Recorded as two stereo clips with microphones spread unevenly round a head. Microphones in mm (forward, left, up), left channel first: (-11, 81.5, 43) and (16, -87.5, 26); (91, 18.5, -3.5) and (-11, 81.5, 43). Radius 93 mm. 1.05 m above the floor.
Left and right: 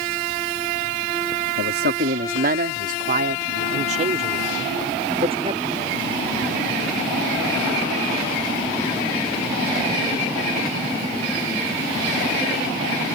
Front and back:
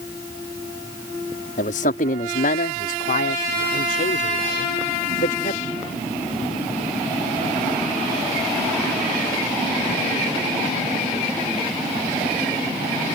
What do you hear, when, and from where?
1.6 s a man speaking: 55° right; by 5.6 s 20° right